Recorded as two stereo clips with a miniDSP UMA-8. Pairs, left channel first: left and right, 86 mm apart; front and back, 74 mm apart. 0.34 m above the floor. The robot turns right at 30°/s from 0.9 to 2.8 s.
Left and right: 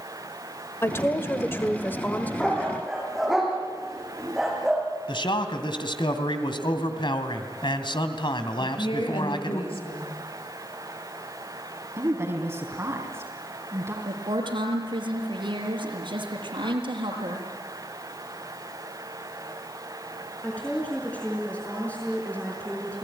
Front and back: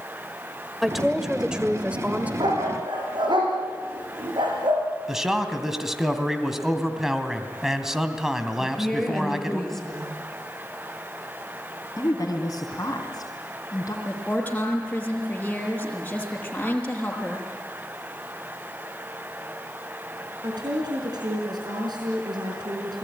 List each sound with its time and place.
0.8 s a woman speaking: 95° left, 1.5 m; by 2.3 s 135° left, 1.5 m
2.4 s a dog barking: 170° left, 8 m; by 4.8 s straight behind, 8 m
5.1 s a man speaking: 95° left, 2.5 m
8.6 s a woman speaking: 85° left, 8 m
12.0 s a woman speaking: 40° right, 3.5 m
14.1 s a woman speaking: 70° right, 6.5 m
20.4 s a woman speaking: 165° left, 5 m